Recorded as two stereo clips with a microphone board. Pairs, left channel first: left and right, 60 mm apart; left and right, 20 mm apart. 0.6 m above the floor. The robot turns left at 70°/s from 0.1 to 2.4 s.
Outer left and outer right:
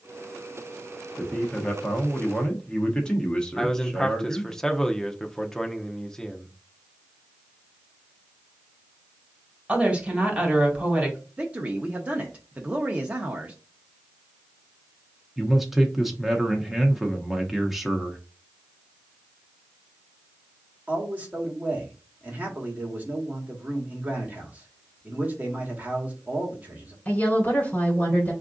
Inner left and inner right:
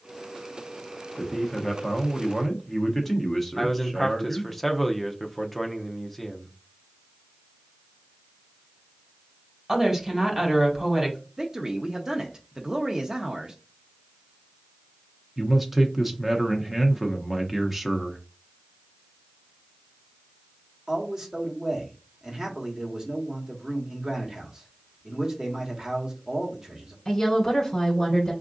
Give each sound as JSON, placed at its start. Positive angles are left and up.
{"t": 1.2, "sound": "a man speaking", "side_deg": 15, "distance_m": 0.9}
{"t": 3.6, "sound": "a man speaking", "side_deg": 10, "distance_m": 0.7}
{"t": 9.7, "sound": "a woman speaking", "side_deg": -20, "distance_m": 2.0}
{"t": 11.4, "sound": "a man speaking", "side_deg": -25, "distance_m": 0.7}
{"t": 15.4, "sound": "a man speaking", "side_deg": -5, "distance_m": 0.7}
{"t": 20.9, "sound": "a man speaking", "side_deg": -30, "distance_m": 1.4}
{"t": 27.1, "sound": "a woman speaking", "side_deg": 30, "distance_m": 2.5}